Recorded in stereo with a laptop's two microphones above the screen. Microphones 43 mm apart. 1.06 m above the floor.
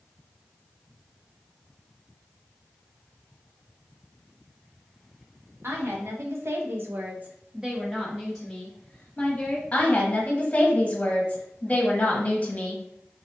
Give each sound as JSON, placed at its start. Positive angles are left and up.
{"t": 5.6, "sound": "a woman speaking", "side_deg": -65, "distance_m": 1.2}
{"t": 9.7, "sound": "a woman speaking", "side_deg": 30, "distance_m": 1.1}